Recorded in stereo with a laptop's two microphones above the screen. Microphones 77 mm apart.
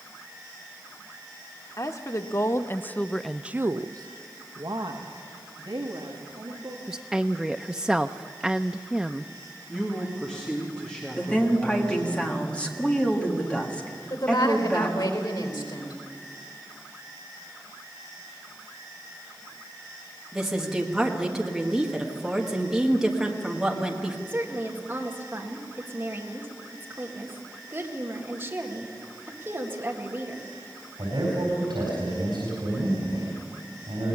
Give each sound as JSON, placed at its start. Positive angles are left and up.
{"t": 1.8, "sound": "a woman speaking", "side_deg": 45, "distance_m": 1.4}
{"t": 6.9, "sound": "a woman speaking", "side_deg": -5, "distance_m": 0.5}
{"t": 9.7, "sound": "a man speaking", "side_deg": 10, "distance_m": 2.0}
{"t": 11.2, "sound": "a woman speaking", "side_deg": 15, "distance_m": 1.6}
{"t": 14.1, "sound": "a woman speaking", "side_deg": 70, "distance_m": 4.0}
{"t": 20.3, "sound": "a woman speaking", "side_deg": -5, "distance_m": 1.4}
{"t": 24.3, "sound": "a woman speaking", "side_deg": -30, "distance_m": 1.7}
{"t": 31.0, "sound": "a man speaking", "side_deg": -75, "distance_m": 4.5}